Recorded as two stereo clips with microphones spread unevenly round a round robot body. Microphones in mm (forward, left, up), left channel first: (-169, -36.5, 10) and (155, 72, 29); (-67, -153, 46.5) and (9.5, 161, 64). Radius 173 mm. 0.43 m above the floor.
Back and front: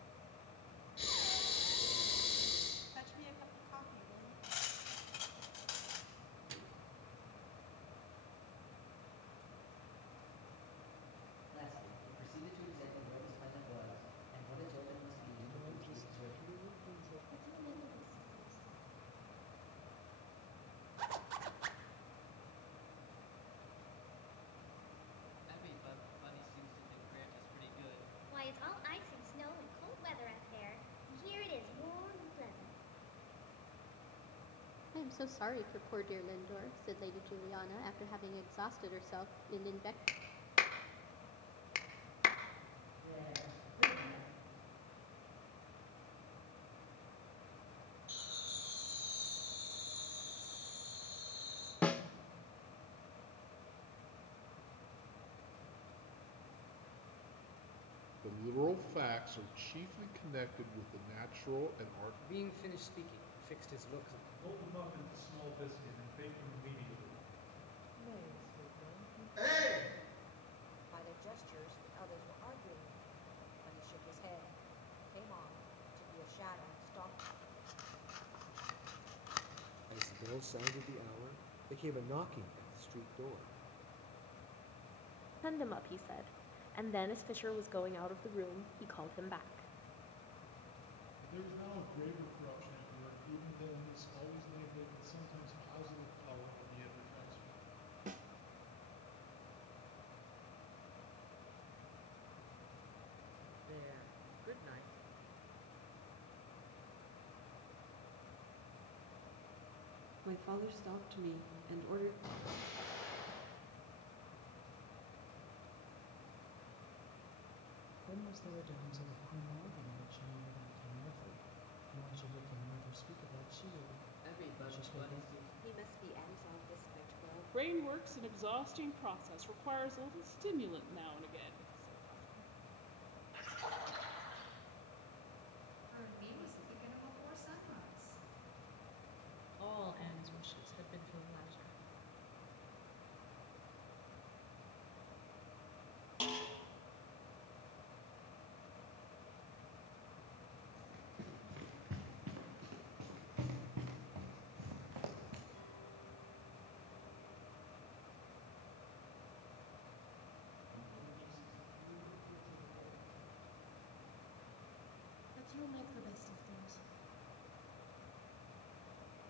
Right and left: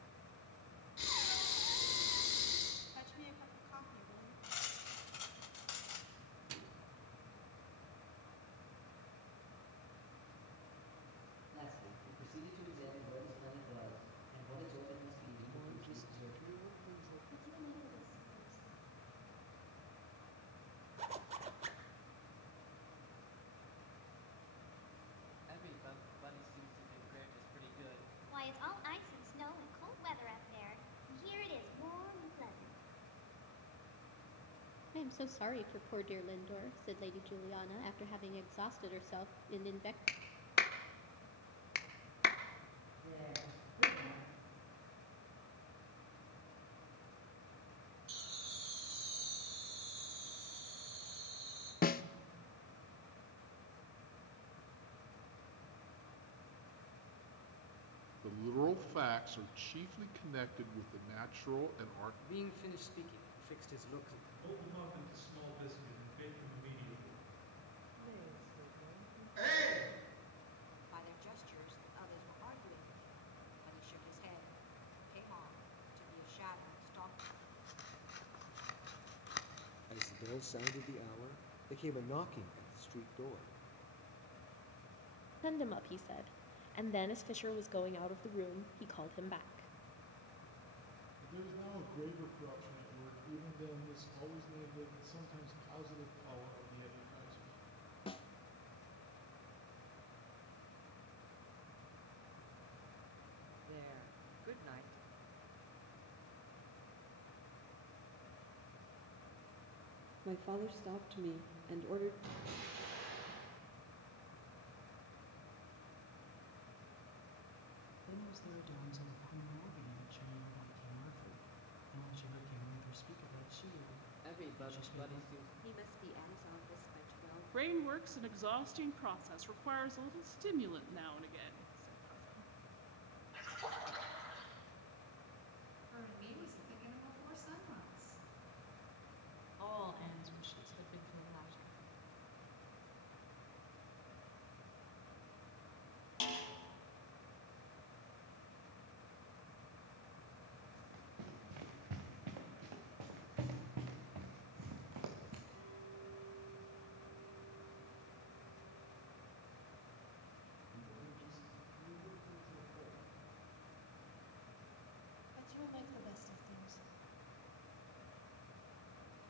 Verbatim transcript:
Fetch me a cup of coffee, will you? Lastly, we proceeded to examine where this planet was and what its orbit must be to influence the observer. What's in the middle of this scissors stuff? Abby thought Bunny seems to think Grant is pretty good. Why, it's all ice and snow and cold weather up there. And here it is, warm and pleasant. I am so sorry for poor dear Lindor, said Lady Juliana, after having exhausted herself in invective. There, good man. The literal facts are chiefly connected with the natural and art. Being finished speaking, he fixed his looks. Old mug with a small biscuit and bacon immediately. May, sweetheart. Hey! By their gestures, the others were arguing. Gunny shook his head, came on to be a shadow stalking. As the bell sounded the hour, there came a knocking at the street door. Send him up, he said, and then as Fisher was going out of the room, he called him back. There is now a graver corruption at work, even though in this always limited and sometimes positive power of the advertiser. There. Good night. My father stopped me and ordered... When was there a damsel whom morning would shine by King Arthur? And why should her King Arthur speak of that shield? Abby thought Bunny seems... He must be at his office by twelve. Brain work's an exhausting process, requires a little stimulant now and again, said Puffin. Pardon me, was it beginning before sunrise? All Anne's wishes had been thrown out at her. But you'll make the best of things.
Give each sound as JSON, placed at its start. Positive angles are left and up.
{"t": 1.0, "sound": "breathing", "azimuth_deg": -90, "distance_m": 1.9}
{"t": 3.0, "sound": "a woman speaking", "azimuth_deg": -135, "distance_m": 2.5}
{"t": 4.4, "sound": "cutlery clinking", "azimuth_deg": -130, "distance_m": 1.5}
{"t": 6.5, "sound": "a microwave", "azimuth_deg": 60, "distance_m": 0.6}
{"t": 11.5, "sound": "a man speaking", "azimuth_deg": 145, "distance_m": 6.0}
{"t": 15.4, "sound": "a man speaking", "azimuth_deg": 85, "distance_m": 1.4}
{"t": 17.3, "sound": "a woman speaking", "azimuth_deg": -20, "distance_m": 8.5}
{"t": 21.0, "sound": "a zipper", "azimuth_deg": 5, "distance_m": 0.8}
{"t": 25.5, "sound": "a man speaking", "azimuth_deg": 160, "distance_m": 3.5}
{"t": 28.3, "sound": "a woman speaking", "azimuth_deg": -100, "distance_m": 1.6}
{"t": 34.9, "sound": "a woman speaking", "azimuth_deg": -105, "distance_m": 0.9}
{"t": 40.1, "sound": "a clap", "azimuth_deg": -120, "distance_m": 1.0}
{"t": 43.0, "sound": "a woman speaking", "azimuth_deg": 40, "distance_m": 7.0}
{"t": 48.1, "sound": "laughter", "azimuth_deg": 105, "distance_m": 6.5}
{"t": 51.8, "sound": "a snare drum", "azimuth_deg": -85, "distance_m": 0.6}
{"t": 58.2, "sound": "a man speaking", "azimuth_deg": 75, "distance_m": 1.0}
{"t": 62.2, "sound": "a man speaking", "azimuth_deg": -110, "distance_m": 1.6}
{"t": 64.4, "sound": "a man speaking", "azimuth_deg": 100, "distance_m": 8.5}
{"t": 68.0, "sound": "a woman speaking", "azimuth_deg": 120, "distance_m": 1.7}
{"t": 69.4, "sound": "a shout", "azimuth_deg": 100, "distance_m": 8.5}
{"t": 70.9, "sound": "a woman speaking", "azimuth_deg": -85, "distance_m": 1.8}
{"t": 77.2, "sound": "scissors", "azimuth_deg": -140, "distance_m": 0.9}
{"t": 79.9, "sound": "a man speaking", "azimuth_deg": -50, "distance_m": 0.9}
{"t": 85.4, "sound": "a woman speaking", "azimuth_deg": -90, "distance_m": 0.7}
{"t": 91.2, "sound": "a man speaking", "azimuth_deg": 155, "distance_m": 6.0}
{"t": 98.1, "sound": "a snare drum", "azimuth_deg": -40, "distance_m": 0.5}
{"t": 103.7, "sound": "a woman speaking", "azimuth_deg": 65, "distance_m": 1.1}
{"t": 110.2, "sound": "a woman speaking", "azimuth_deg": 10, "distance_m": 1.0}
{"t": 112.2, "sound": "an explosion", "azimuth_deg": 115, "distance_m": 5.0}
{"t": 118.1, "sound": "a woman speaking", "azimuth_deg": -85, "distance_m": 1.7}
{"t": 124.2, "sound": "a man speaking", "azimuth_deg": 170, "distance_m": 1.8}
{"t": 125.6, "sound": "a woman speaking", "azimuth_deg": -110, "distance_m": 1.5}
{"t": 127.5, "sound": "a woman speaking", "azimuth_deg": 85, "distance_m": 0.8}
{"t": 133.3, "sound": "a splash", "azimuth_deg": -15, "distance_m": 10.0}
{"t": 135.9, "sound": "a woman speaking", "azimuth_deg": 25, "distance_m": 4.5}
{"t": 139.6, "sound": "a woman speaking", "azimuth_deg": -105, "distance_m": 2.0}
{"t": 146.2, "sound": "a snare drum", "azimuth_deg": -65, "distance_m": 6.0}
{"t": 150.8, "sound": "running footsteps", "azimuth_deg": 80, "distance_m": 3.5}
{"t": 155.5, "sound": "a clink", "azimuth_deg": 25, "distance_m": 7.5}
{"t": 160.7, "sound": "a man speaking", "azimuth_deg": -15, "distance_m": 8.5}
{"t": 165.4, "sound": "a woman speaking", "azimuth_deg": -100, "distance_m": 2.5}